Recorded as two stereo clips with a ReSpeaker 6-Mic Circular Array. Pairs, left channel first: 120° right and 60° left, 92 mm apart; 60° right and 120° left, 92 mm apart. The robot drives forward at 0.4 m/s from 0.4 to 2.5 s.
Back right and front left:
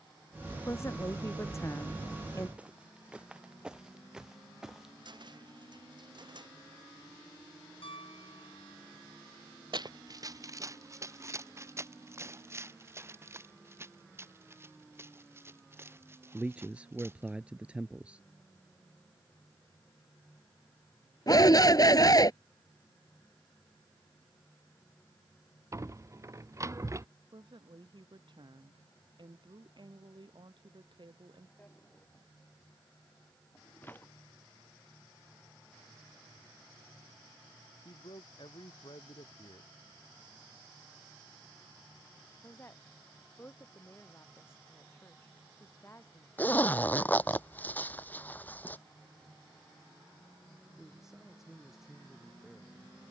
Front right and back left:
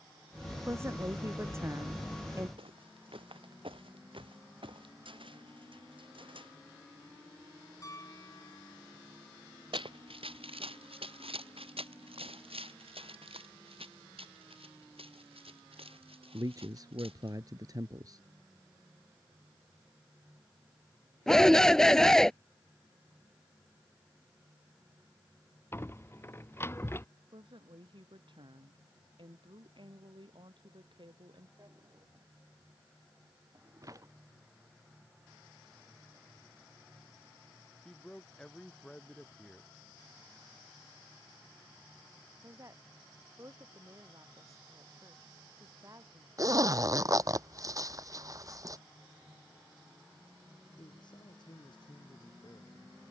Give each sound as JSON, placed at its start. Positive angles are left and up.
{"t": 0.7, "sound": "a woman speaking", "azimuth_deg": 180}
{"t": 2.6, "sound": "footsteps", "azimuth_deg": 135}
{"t": 5.0, "sound": "a cupboard door", "azimuth_deg": 95}
{"t": 7.8, "sound": "a piano", "azimuth_deg": -115}
{"t": 9.7, "sound": "running footsteps", "azimuth_deg": 95}
{"t": 16.3, "sound": "a man speaking", "azimuth_deg": 130}
{"t": 21.3, "sound": "a shout", "azimuth_deg": -145}
{"t": 25.7, "sound": "a door slam", "azimuth_deg": 5}
{"t": 27.3, "sound": "a woman speaking", "azimuth_deg": 90}
{"t": 31.6, "sound": "a drawer", "azimuth_deg": 170}
{"t": 37.9, "sound": "a man speaking", "azimuth_deg": -140}
{"t": 42.4, "sound": "a woman speaking", "azimuth_deg": 175}
{"t": 46.4, "sound": "a zipper", "azimuth_deg": 170}
{"t": 50.8, "sound": "a man speaking", "azimuth_deg": -25}